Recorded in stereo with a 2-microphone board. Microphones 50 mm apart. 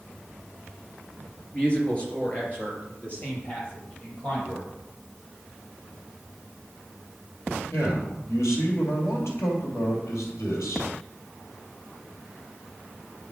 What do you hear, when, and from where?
1.5 s a woman speaking: 20° left (ahead or behind), 2 m; by 4.7 s 35° left (ahead or behind), 4.5 m
7.7 s a man speaking: 65° left (ahead or behind), 2.5 m